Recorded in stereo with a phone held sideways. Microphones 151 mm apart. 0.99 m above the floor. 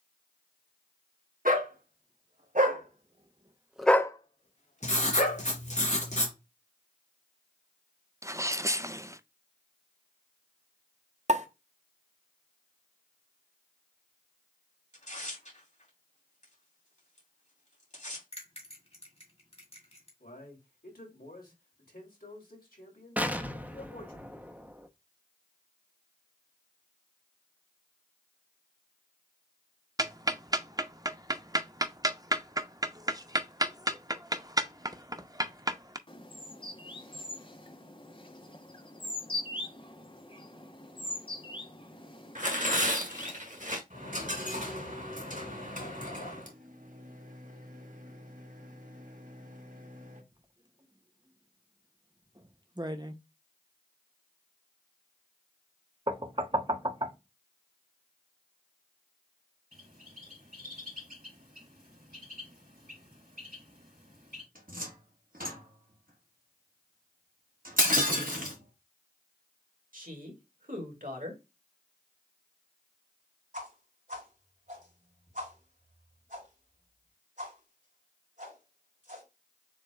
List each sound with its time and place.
1.4 s a dog barking: 75° right (ahead or behind), 2.5 m; by 5.4 s 65° left (ahead or behind), 1.7 m
4.8 s writing: 50° left (ahead or behind), 3 m
8.2 s a sneeze: 20° right (ahead or behind), 0.5 m
11.3 s a pop: 50° right (ahead or behind), 0.7 m
14.9 s tearing paper: 55° left (ahead or behind), 2.5 m
18.3 s a bell: 45° left (ahead or behind), 2 m
20.2 s a man speaking: 75° left (ahead or behind), 3.5 m
23.2 s an explosion: 10° right (ahead or behind), 0.7 m
30.0 s ticking: 25° right (ahead or behind), 0.6 m
36.1 s a bird: 35° left (ahead or behind), 1.0 m
42.4 s tearing paper: 60° right (ahead or behind), 1.6 m
43.9 s a dropped coin: 65° right (ahead or behind), 3 m
46.4 s a microwave: 65° right (ahead or behind), 1.1 m
50.3 s writing: 30° right (ahead or behind), 0.7 m
56.1 s knocking: 35° right (ahead or behind), 0.9 m
59.7 s a bird: 75° right (ahead or behind), 3 m
64.5 s a cupboard door: 70° right (ahead or behind), 1.6 m
67.8 s breaking glass: 70° right (ahead or behind), 1.9 m
69.9 s a woman speaking: 65° right (ahead or behind), 2 m
73.5 s a whoosh: 65° right (ahead or behind), 3 m